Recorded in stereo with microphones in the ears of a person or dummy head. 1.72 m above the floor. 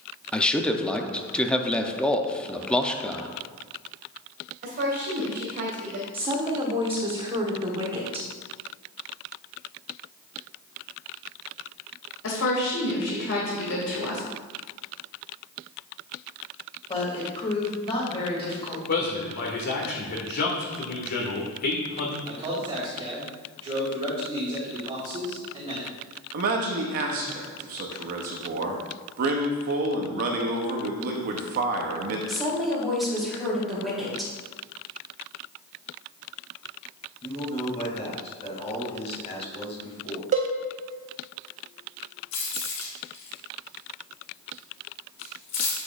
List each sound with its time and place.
0.3 s a man speaking: 5° left (ahead or behind), 0.6 m
4.6 s a woman speaking: 50° right (ahead or behind), 2 m
6.1 s a woman speaking: 20° right (ahead or behind), 1.3 m
12.2 s a woman speaking: 80° left, 2.5 m
16.9 s a woman speaking: 30° left (ahead or behind), 2.5 m
18.9 s a man speaking: 55° left (ahead or behind), 1.7 m
22.3 s a man speaking: 25° right (ahead or behind), 1.6 m
26.3 s a man speaking: 40° right (ahead or behind), 0.7 m
32.3 s a woman speaking: centre (ahead or behind), 3 m
37.2 s a man speaking: 30° left (ahead or behind), 2.5 m
40.3 s a cowbell: 35° right (ahead or behind), 0.7 m
42.3 s keys jangling: 60° left (ahead or behind), 1.6 m